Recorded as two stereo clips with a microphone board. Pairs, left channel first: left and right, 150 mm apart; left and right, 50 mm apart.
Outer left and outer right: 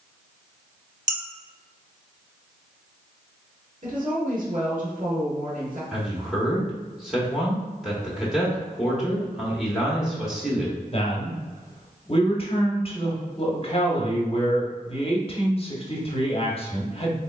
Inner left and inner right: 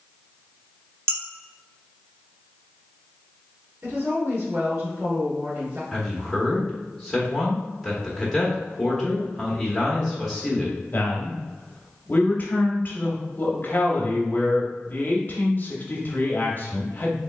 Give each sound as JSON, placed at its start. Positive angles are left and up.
{"t": 1.1, "sound": "dishes clattering", "side_deg": -55, "distance_m": 0.8}
{"t": 3.8, "sound": "a woman speaking", "side_deg": -55, "distance_m": 1.4}
{"t": 5.9, "sound": "a man speaking", "side_deg": -5, "distance_m": 1.0}
{"t": 10.9, "sound": "a man speaking", "side_deg": 40, "distance_m": 0.9}